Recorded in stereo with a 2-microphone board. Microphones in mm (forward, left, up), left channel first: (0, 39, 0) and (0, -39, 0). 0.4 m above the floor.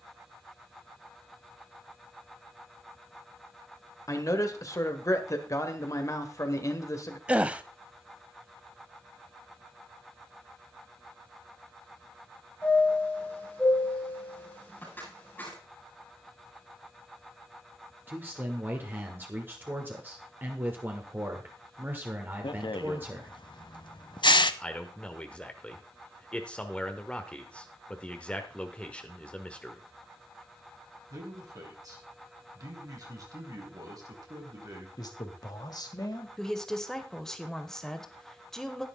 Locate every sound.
4.1 s a man speaking: 45° left (ahead or behind), 1.4 m
7.3 s a gasp: 15° right (ahead or behind), 0.5 m
12.6 s a chime: 25° left (ahead or behind), 7.5 m
18.1 s a man speaking: 25° right (ahead or behind), 1.5 m
22.4 s a rattle: 80° left, 0.5 m
24.6 s a man speaking: 15° left (ahead or behind), 1.3 m
31.1 s a man speaking: 50° right (ahead or behind), 3.5 m
35.0 s a man speaking: 55° left (ahead or behind), 1.8 m
36.4 s a woman speaking: 5° left (ahead or behind), 1.3 m